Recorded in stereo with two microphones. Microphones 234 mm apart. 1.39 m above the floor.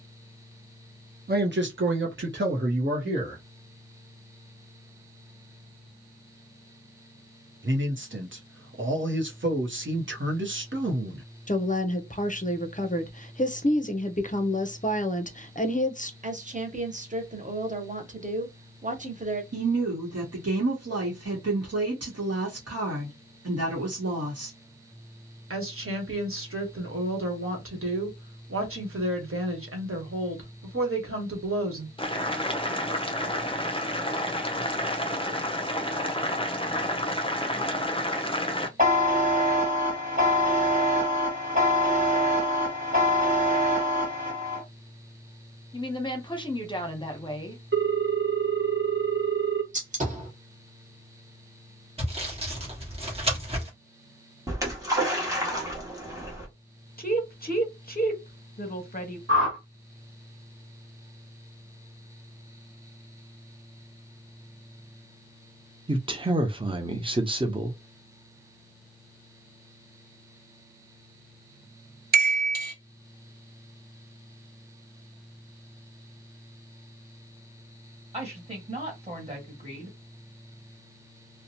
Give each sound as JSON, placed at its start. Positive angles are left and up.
{"t": 1.3, "sound": "a man speaking", "side_deg": -40, "distance_m": 0.7}
{"t": 7.6, "sound": "a man speaking", "side_deg": -50, "distance_m": 0.7}
{"t": 11.5, "sound": "a woman speaking", "side_deg": 30, "distance_m": 0.6}
{"t": 16.2, "sound": "a woman speaking", "side_deg": -30, "distance_m": 0.8}
{"t": 19.5, "sound": "a woman speaking", "side_deg": -80, "distance_m": 0.9}
{"t": 25.5, "sound": "a woman speaking", "side_deg": -60, "distance_m": 1.2}
{"t": 32.0, "sound": "boiling", "side_deg": 20, "distance_m": 0.5}
{"t": 38.8, "sound": "a buzzer", "side_deg": -35, "distance_m": 1.7}
{"t": 45.7, "sound": "a woman speaking", "side_deg": 20, "distance_m": 0.7}
{"t": 47.7, "sound": "a ringtone", "side_deg": -50, "distance_m": 0.7}
{"t": 49.7, "sound": "a gunshot", "side_deg": -30, "distance_m": 1.2}
{"t": 52.0, "sound": "sawing", "side_deg": -25, "distance_m": 1.2}
{"t": 54.5, "sound": "a splash", "side_deg": -15, "distance_m": 1.2}
{"t": 57.0, "sound": "a woman speaking", "side_deg": 40, "distance_m": 0.9}
{"t": 59.3, "sound": "a whoosh", "side_deg": -60, "distance_m": 1.2}
{"t": 65.9, "sound": "a man speaking", "side_deg": -20, "distance_m": 0.6}
{"t": 72.1, "sound": "a chime", "side_deg": -40, "distance_m": 1.5}
{"t": 78.1, "sound": "a woman speaking", "side_deg": -25, "distance_m": 1.6}